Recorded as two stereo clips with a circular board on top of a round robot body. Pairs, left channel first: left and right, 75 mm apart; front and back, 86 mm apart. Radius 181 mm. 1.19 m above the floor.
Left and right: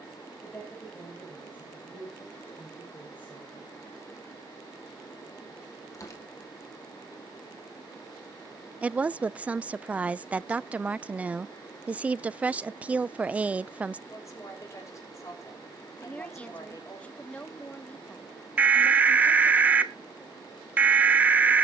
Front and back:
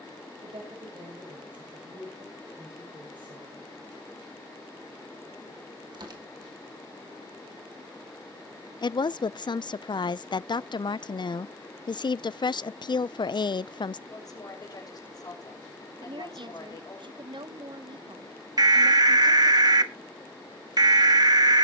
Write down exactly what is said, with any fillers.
It was with some surprise that Doctor Martineau received a fresh appeal for aid from Sportsmore Infectious Consulting. And Mary answered she could no more leave him.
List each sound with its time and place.
0.4 s a woman speaking: 160° left, 6.5 m
5.9 s tearing paper: 140° left, 1.7 m
8.8 s a woman speaking: 20° right, 0.6 m
14.1 s a woman speaking: 40° left, 6 m
16.0 s a woman speaking: 165° left, 1.0 m
18.6 s an alarm: 155° right, 1.3 m